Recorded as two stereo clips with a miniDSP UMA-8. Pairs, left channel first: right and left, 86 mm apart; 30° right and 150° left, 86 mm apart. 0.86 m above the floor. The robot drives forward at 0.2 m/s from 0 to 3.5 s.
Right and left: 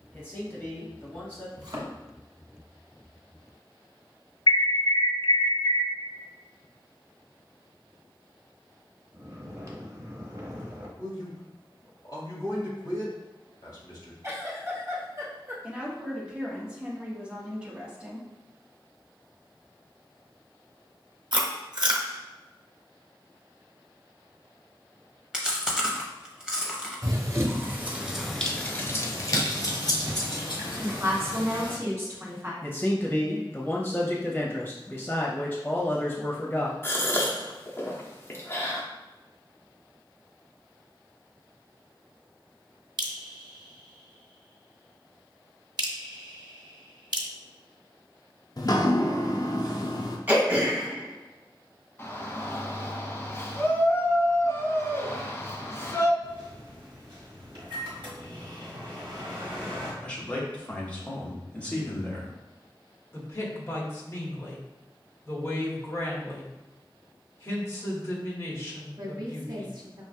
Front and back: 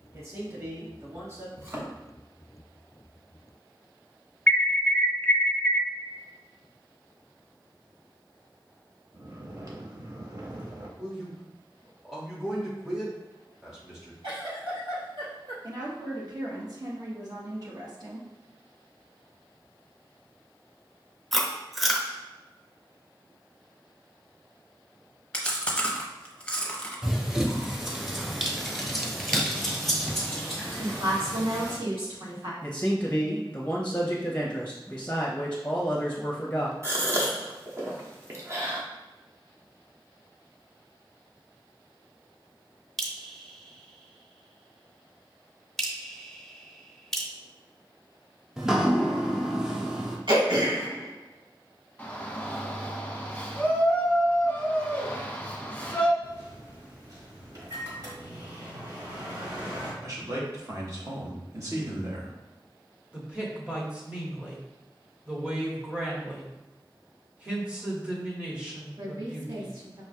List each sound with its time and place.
0.1 s a man speaking: 155° right, 1.7 m
1.6 s a thud: 100° left, 1.1 m; by 1.9 s 105° left, 1.2 m
4.5 s an alarm: 100° right, 0.5 m
9.1 s snoring: 130° left, 0.9 m
11.0 s a man speaking: 130° right, 1.8 m
14.2 s a giggle: 140° left, 1.4 m
15.6 s a woman speaking: 165° left, 1.2 m
21.3 s chewing: 60° left, 0.8 m
25.3 s chewing: 20° left, 0.8 m
27.0 s running footsteps: 70° left, 1.1 m; by 31.8 s 115° right, 2.5 m
30.8 s a woman speaking: 150° left, 1.7 m
32.6 s a man speaking: 65° right, 0.7 m
36.8 s a gasp: 155° right, 0.8 m
43.0 s dripping: 55° left, 0.8 m
48.6 s dripping: 130° right, 0.6 m
50.3 s throat clearing: 160° left, 1.6 m
52.0 s a shout: 70° right, 1.0 m
56.2 s a microwave: 110° left, 1.4 m
60.0 s a man speaking: 165° right, 1.2 m
63.1 s a man speaking: 140° right, 1.4 m
69.0 s a woman speaking: 125° left, 1.3 m